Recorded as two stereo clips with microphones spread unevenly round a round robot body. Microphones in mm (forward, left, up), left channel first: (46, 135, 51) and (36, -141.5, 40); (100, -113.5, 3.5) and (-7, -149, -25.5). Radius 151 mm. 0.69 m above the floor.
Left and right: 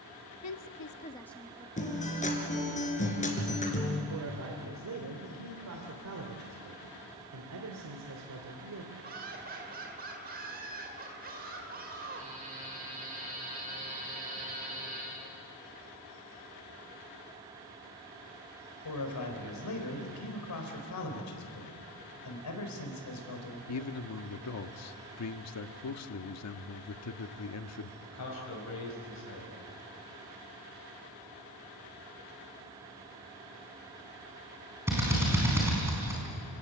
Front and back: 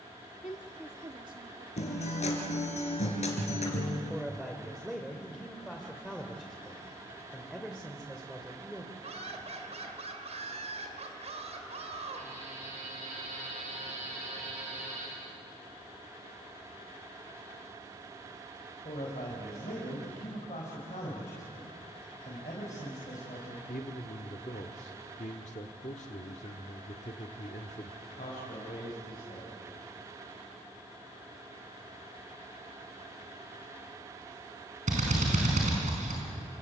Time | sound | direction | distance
0.4 | a woman speaking | 75° left | 1.0 m
1.8 | a guitar | 25° left | 3.5 m
4.1 | a man speaking | 70° right | 2 m
9.0 | laughter | 150° right | 3.5 m
12.2 | a buzzer | 160° right | 9.5 m
18.9 | a man speaking | 75° left | 4 m
23.7 | a man speaking | 70° left | 1.2 m
28.0 | a man speaking | 65° left | 4.5 m
34.9 | a drill | 175° right | 4.5 m